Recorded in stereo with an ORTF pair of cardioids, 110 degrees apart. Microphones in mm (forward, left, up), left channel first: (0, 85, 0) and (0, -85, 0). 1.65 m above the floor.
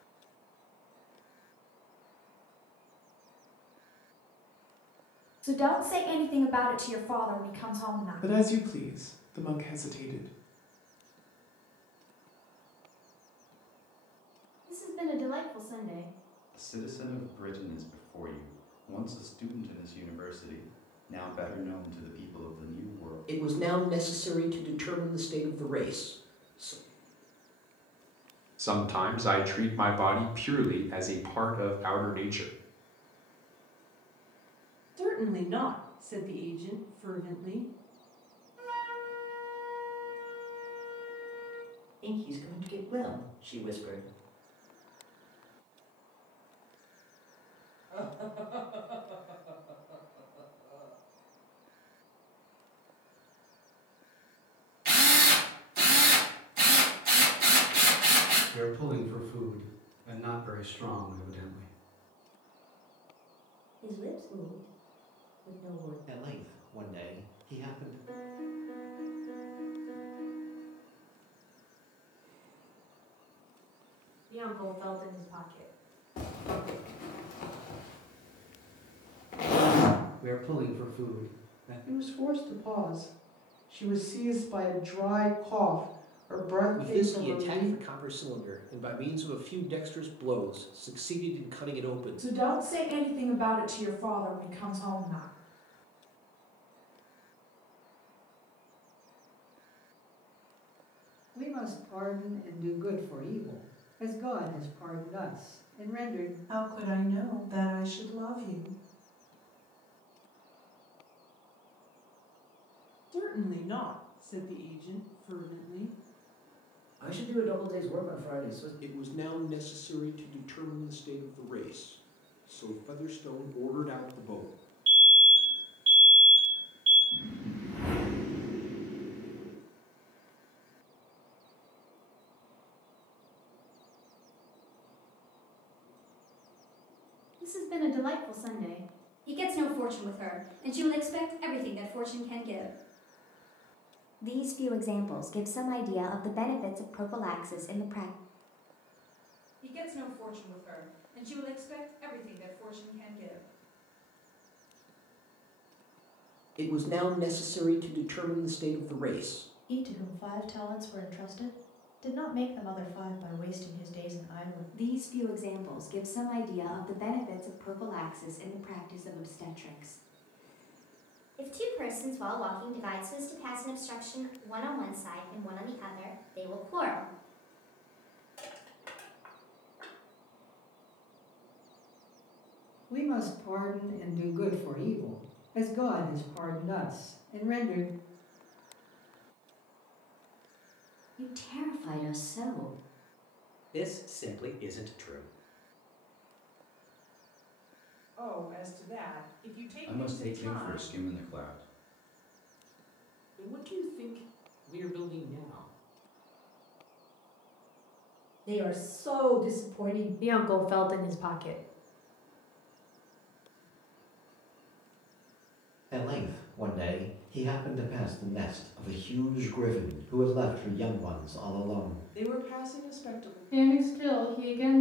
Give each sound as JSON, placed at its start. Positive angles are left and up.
{"t": 5.4, "sound": "a woman speaking", "azimuth_deg": 10, "distance_m": 1.1}
{"t": 8.2, "sound": "a woman speaking", "azimuth_deg": 15, "distance_m": 0.6}
{"t": 14.7, "sound": "a woman speaking", "azimuth_deg": -55, "distance_m": 1.5}
{"t": 16.5, "sound": "a man speaking", "azimuth_deg": 60, "distance_m": 0.8}
{"t": 23.3, "sound": "a man speaking", "azimuth_deg": -5, "distance_m": 1.0}
{"t": 28.6, "sound": "a man speaking", "azimuth_deg": -15, "distance_m": 0.7}
{"t": 35.0, "sound": "a woman speaking", "azimuth_deg": -50, "distance_m": 1.0}
{"t": 38.6, "sound": "a flute", "azimuth_deg": -5, "distance_m": 0.7}
{"t": 42.0, "sound": "a man speaking", "azimuth_deg": -45, "distance_m": 1.5}
{"t": 47.9, "sound": "laughter", "azimuth_deg": -60, "distance_m": 1.6}
{"t": 54.9, "sound": "a drill", "azimuth_deg": -65, "distance_m": 1.2}
{"t": 58.5, "sound": "a man speaking", "azimuth_deg": -35, "distance_m": 1.7}
{"t": 63.8, "sound": "a woman speaking", "azimuth_deg": -50, "distance_m": 1.4}
{"t": 66.1, "sound": "a man speaking", "azimuth_deg": -50, "distance_m": 0.7}
{"t": 68.1, "sound": "a piano", "azimuth_deg": -35, "distance_m": 1.8}
{"t": 74.3, "sound": "a woman speaking", "azimuth_deg": -35, "distance_m": 1.7}
{"t": 76.2, "sound": "a zipper", "azimuth_deg": 55, "distance_m": 0.6}
{"t": 80.2, "sound": "a man speaking", "azimuth_deg": -50, "distance_m": 0.5}
{"t": 81.9, "sound": "a woman speaking", "azimuth_deg": -5, "distance_m": 1.2}
{"t": 86.8, "sound": "a man speaking", "azimuth_deg": -40, "distance_m": 0.5}
{"t": 92.2, "sound": "a woman speaking", "azimuth_deg": -55, "distance_m": 1.4}
{"t": 101.3, "sound": "a man speaking", "azimuth_deg": -5, "distance_m": 0.9}
{"t": 106.5, "sound": "a woman speaking", "azimuth_deg": -35, "distance_m": 1.8}
{"t": 113.1, "sound": "a woman speaking", "azimuth_deg": 30, "distance_m": 0.5}
{"t": 117.0, "sound": "a man speaking", "azimuth_deg": -45, "distance_m": 1.6}
{"t": 118.8, "sound": "a man speaking", "azimuth_deg": 45, "distance_m": 0.6}
{"t": 124.9, "sound": "a fire alarm", "azimuth_deg": -35, "distance_m": 1.9}
{"t": 127.1, "sound": "a whoosh", "azimuth_deg": -20, "distance_m": 1.4}
{"t": 137.4, "sound": "a woman speaking", "azimuth_deg": -5, "distance_m": 0.9}
{"t": 139.3, "sound": "a woman speaking", "azimuth_deg": -40, "distance_m": 1.4}
{"t": 144.2, "sound": "a woman speaking", "azimuth_deg": 15, "distance_m": 0.5}
{"t": 149.6, "sound": "a woman speaking", "azimuth_deg": -5, "distance_m": 1.1}
{"t": 156.6, "sound": "a man speaking", "azimuth_deg": -15, "distance_m": 0.6}
{"t": 159.7, "sound": "a woman speaking", "azimuth_deg": 70, "distance_m": 0.8}
{"t": 164.7, "sound": "a woman speaking", "azimuth_deg": 60, "distance_m": 0.9}
{"t": 171.4, "sound": "a woman speaking", "azimuth_deg": -10, "distance_m": 1.1}
{"t": 178.4, "sound": "crushing", "azimuth_deg": -10, "distance_m": 1.0}
{"t": 182.9, "sound": "a man speaking", "azimuth_deg": 45, "distance_m": 0.8}
{"t": 191.2, "sound": "a woman speaking", "azimuth_deg": -5, "distance_m": 0.9}
{"t": 193.7, "sound": "a man speaking", "azimuth_deg": 40, "distance_m": 0.6}
{"t": 198.2, "sound": "a woman speaking", "azimuth_deg": -40, "distance_m": 1.5}
{"t": 199.9, "sound": "a man speaking", "azimuth_deg": 5, "distance_m": 1.0}
{"t": 203.4, "sound": "a man speaking", "azimuth_deg": 0, "distance_m": 0.9}
{"t": 208.5, "sound": "a woman speaking", "azimuth_deg": -25, "distance_m": 1.2}
{"t": 210.2, "sound": "a woman speaking", "azimuth_deg": 60, "distance_m": 0.5}
{"t": 215.9, "sound": "a man speaking", "azimuth_deg": -20, "distance_m": 1.2}
{"t": 222.1, "sound": "a woman speaking", "azimuth_deg": 50, "distance_m": 0.9}
{"t": 223.5, "sound": "a woman speaking", "azimuth_deg": 15, "distance_m": 1.0}